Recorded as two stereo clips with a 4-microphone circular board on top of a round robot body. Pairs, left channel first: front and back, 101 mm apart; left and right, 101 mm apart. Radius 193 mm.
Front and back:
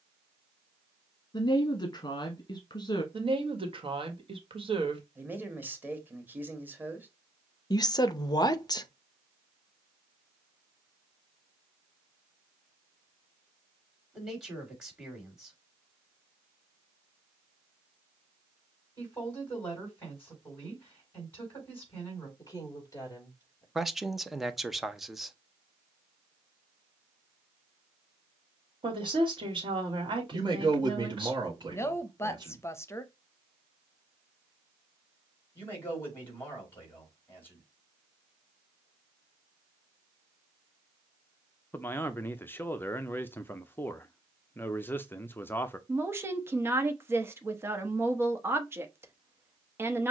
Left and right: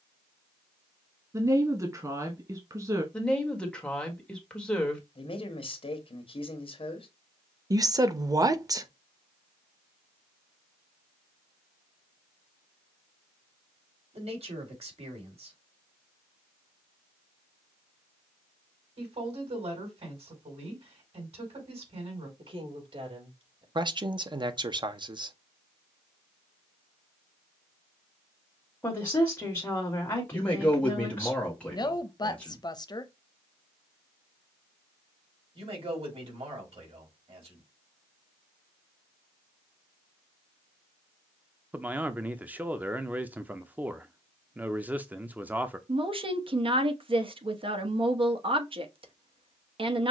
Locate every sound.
1.3 s a woman speaking: 35° right, 1.5 m
3.1 s a woman speaking: 170° left, 1.7 m
5.2 s a man speaking: 110° left, 1.5 m
7.7 s a woman speaking: 45° right, 0.9 m
14.1 s a man speaking: 95° right, 2.5 m
19.0 s a woman speaking: 70° right, 4 m
22.4 s a woman speaking: 55° right, 4 m
23.8 s a man speaking: 95° right, 0.9 m
28.8 s a woman speaking: 155° left, 2.0 m
30.3 s a man speaking: 165° left, 1.5 m
31.7 s a woman speaking: 60° left, 0.8 m
35.5 s a man speaking: 70° right, 3.5 m
41.7 s a man speaking: 40° right, 0.8 m
45.9 s a woman speaking: 115° right, 1.2 m